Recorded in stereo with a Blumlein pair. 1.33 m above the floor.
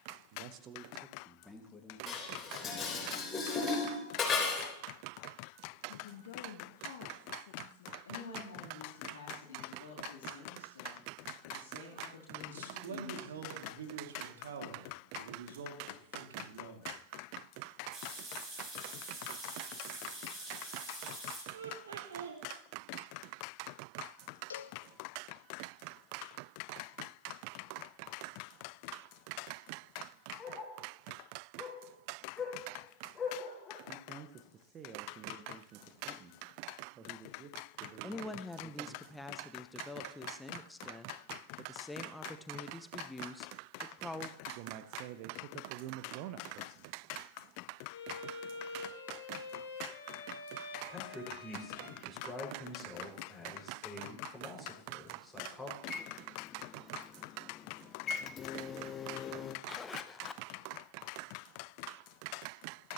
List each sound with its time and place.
0.3 s a man speaking: 55° right, 1.0 m; by 3.1 s 20° left, 3.5 m
2.1 s dishes clattering: 20° left, 3.5 m
5.9 s a woman speaking: 55° left, 1.2 m
8.1 s a woman speaking: 65° left, 3 m
12.5 s a man speaking: 60° right, 2 m
17.9 s a running tap: 25° right, 6 m
21.5 s laughter: 70° right, 4 m
24.5 s a cowbell: 70° left, 0.7 m
30.4 s a dog barking: 20° left, 6 m
33.9 s a man speaking: 25° right, 1.1 m
38.0 s a woman speaking: 5° left, 0.7 m
44.5 s a man speaking: 45° right, 0.7 m
47.9 s a violin: 60° left, 2.5 m
50.9 s a man speaking: straight ahead, 5.5 m
55.8 s a microwave: 25° left, 0.6 m
59.6 s a zipper: 20° left, 0.7 m